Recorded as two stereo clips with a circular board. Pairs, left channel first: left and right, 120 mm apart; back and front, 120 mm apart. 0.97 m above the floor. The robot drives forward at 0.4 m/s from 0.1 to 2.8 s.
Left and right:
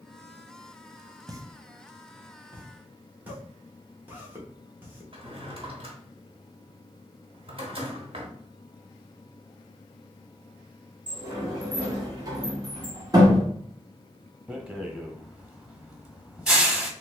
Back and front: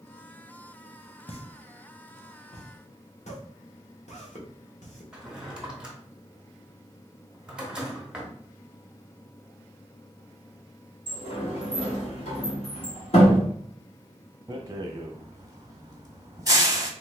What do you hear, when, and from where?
1.3 s a pop: 145° right, 0.6 m; by 5.0 s 165° right, 1.1 m
5.1 s a drawer: 80° right, 0.9 m
11.1 s a sliding door: 150° right, 1.4 m
14.5 s a rattle: 10° right, 0.9 m